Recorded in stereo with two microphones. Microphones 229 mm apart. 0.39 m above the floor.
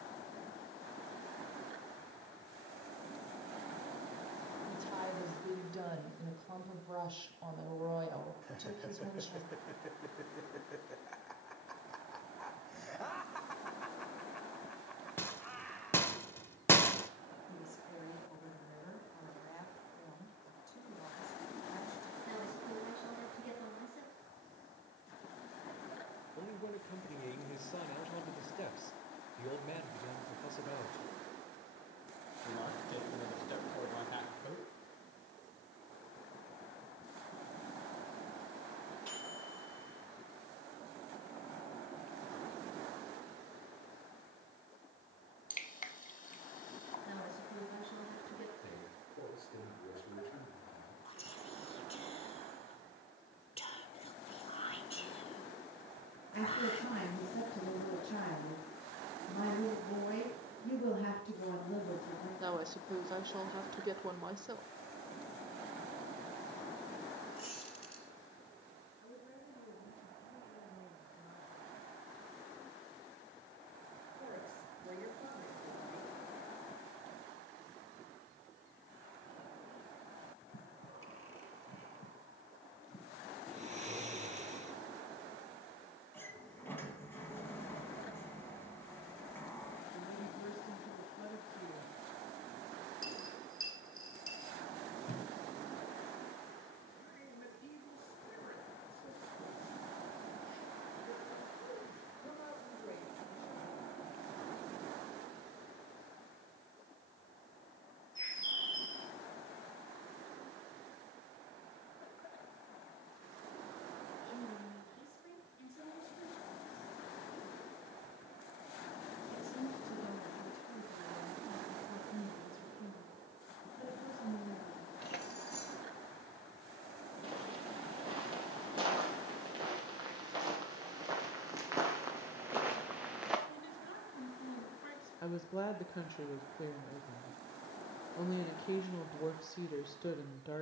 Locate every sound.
4.7 s a woman speaking: 20° right (ahead or behind), 2 m
8.4 s laughter: centre (ahead or behind), 1.4 m
15.2 s a rattle: 10° left (ahead or behind), 0.7 m
17.5 s a woman speaking: 15° left (ahead or behind), 3 m
22.2 s a woman speaking: 65° left (ahead or behind), 3 m
26.4 s a man speaking: 35° left (ahead or behind), 1.1 m
32.4 s a man speaking: 20° left (ahead or behind), 2.5 m
39.1 s a microwave: 5° left (ahead or behind), 8.5 m
45.5 s dripping: 35° left (ahead or behind), 0.7 m
47.1 s a woman speaking: 65° left (ahead or behind), 2 m
48.6 s a man speaking: 80° left, 6.5 m
51.0 s whispering: 25° left (ahead or behind), 1.1 m
56.3 s a woman speaking: 55° left (ahead or behind), 2.5 m
62.4 s a woman speaking: 20° right (ahead or behind), 0.8 m
67.4 s a squeak: 20° left (ahead or behind), 5 m
69.0 s a woman speaking: 55° left (ahead or behind), 5.5 m
74.2 s a woman speaking: 40° right (ahead or behind), 5.5 m
80.5 s breathing: 65° left (ahead or behind), 2.0 m
83.5 s snoring: 30° right (ahead or behind), 1.4 m
86.1 s a sliding door: 10° left (ahead or behind), 2 m
89.9 s a woman speaking: 65° left (ahead or behind), 4.5 m
93.0 s a dropped coin: 70° left (ahead or behind), 4 m
95.1 s tape being pulled: 45° left (ahead or behind), 3 m
97.0 s a man speaking: 45° left (ahead or behind), 6 m
102.2 s a woman speaking: 10° left (ahead or behind), 7.5 m
108.2 s a bird: 15° left (ahead or behind), 5.5 m
114.2 s a woman speaking: 70° left (ahead or behind), 6.5 m
119.3 s a woman speaking: 75° left (ahead or behind), 4 m
125.0 s keys jangling: 45° left (ahead or behind), 1.2 m
127.2 s footsteps: 25° right (ahead or behind), 6.5 m; by 133.4 s 5° right (ahead or behind), 2.5 m
133.5 s a woman speaking: 60° left (ahead or behind), 2.5 m
135.2 s a woman speaking: 15° left (ahead or behind), 0.9 m